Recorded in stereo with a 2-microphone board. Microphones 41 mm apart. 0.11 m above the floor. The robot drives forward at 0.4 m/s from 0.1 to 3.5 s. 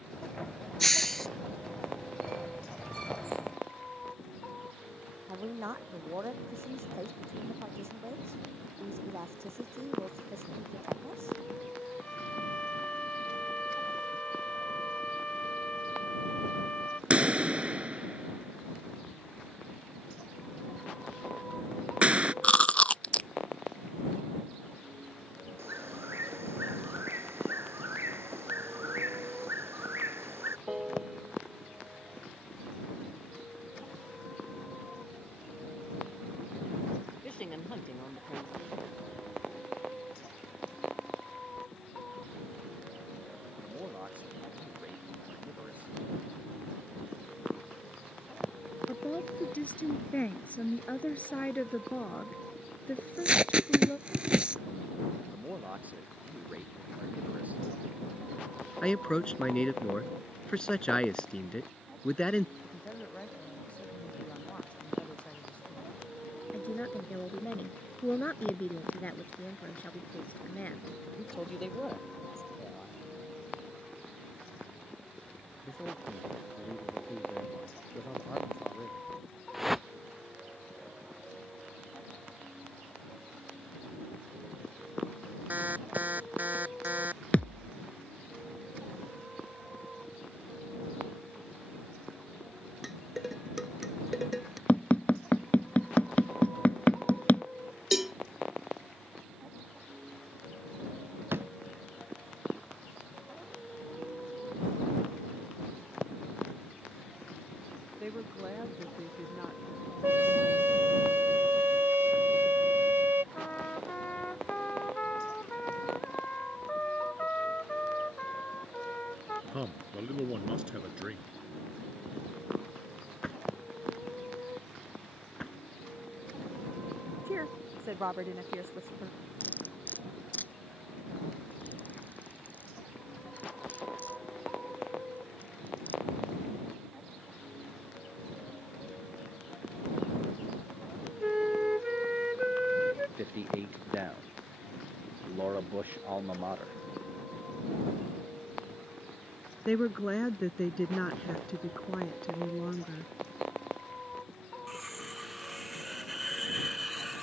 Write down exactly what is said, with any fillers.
Have we not rewarded cushions placed between the partition breaks, whose elasticity will sufficiently protect us? Fishing and hunting on the Prince. Morlocks are at any rate carnivorous. Above the distant banks on the other side of the bog, the first glow... The Morlocks are at any rate carnivorous. I approached my native north, for such I esteemed it, with that in... The Confederate riflemen will certainly be on watch on the other side of the stream. I do not think there will be many, who will not be obedient to that which the Emperor shall be pleased to command. Who told you they were? Asked Kaelai. This old camp, the reef of the Cape Breton, was on the Arkansas River. They were glad that they did not defend the Come, the little one must have a drink. Here, said Robert in a fierce whisper. fifty-eight down. Laura Bush alma mater. They were glad that they did not have to be quiet any longer.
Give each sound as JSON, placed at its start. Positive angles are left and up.
{"t": 0.8, "sound": "a hiss", "side_deg": 5}
{"t": 5.3, "sound": "a woman speaking", "side_deg": -75}
{"t": 12.0, "sound": "a violin", "side_deg": 25}
{"t": 17.1, "sound": "a pop", "side_deg": -30}
{"t": 22.4, "sound": "chewing", "side_deg": 30}
{"t": 25.6, "sound": "a bird", "side_deg": -75}
{"t": 30.7, "sound": "a piano", "side_deg": -20}
{"t": 37.2, "sound": "a woman speaking", "side_deg": 30}
{"t": 43.6, "sound": "a man speaking", "side_deg": -35}
{"t": 48.9, "sound": "a woman speaking", "side_deg": 35}
{"t": 53.0, "sound": "tape being pulled", "side_deg": -25}
{"t": 55.3, "sound": "a man speaking", "side_deg": -35}
{"t": 58.8, "sound": "a man speaking", "side_deg": 20}
{"t": 62.6, "sound": "a woman speaking", "side_deg": 30}
{"t": 66.5, "sound": "a woman speaking", "side_deg": 40}
{"t": 71.2, "sound": "a man speaking", "side_deg": 15}
{"t": 75.6, "sound": "a man speaking", "side_deg": 20}
{"t": 79.5, "sound": "a whoosh", "side_deg": -5}
{"t": 85.5, "sound": "an alarm", "side_deg": -40}
{"t": 87.3, "sound": "a thud", "side_deg": 35}
{"t": 92.8, "sound": "dishes clattering", "side_deg": -5}
{"t": 94.7, "sound": "tapping", "side_deg": 40}
{"t": 97.9, "sound": "a cowbell", "side_deg": -5}
{"t": 101.3, "sound": "a door slam", "side_deg": -60}
{"t": 108.0, "sound": "a woman speaking", "side_deg": -25}
{"t": 110.0, "sound": "a trumpet", "side_deg": -55}
{"t": 113.3, "sound": "a trumpet", "side_deg": 35}
{"t": 119.5, "sound": "a man speaking", "side_deg": -25}
{"t": 123.2, "sound": "a drawer", "side_deg": 15}
{"t": 127.2, "sound": "a woman speaking", "side_deg": -70}
{"t": 129.4, "sound": "cutlery clinking", "side_deg": 45}
{"t": 141.2, "sound": "a flute", "side_deg": -20}
{"t": 143.2, "sound": "a man speaking", "side_deg": -45}
{"t": 149.7, "sound": "a woman speaking", "side_deg": 20}
{"t": 154.7, "sound": "cutlery clinking", "side_deg": -5}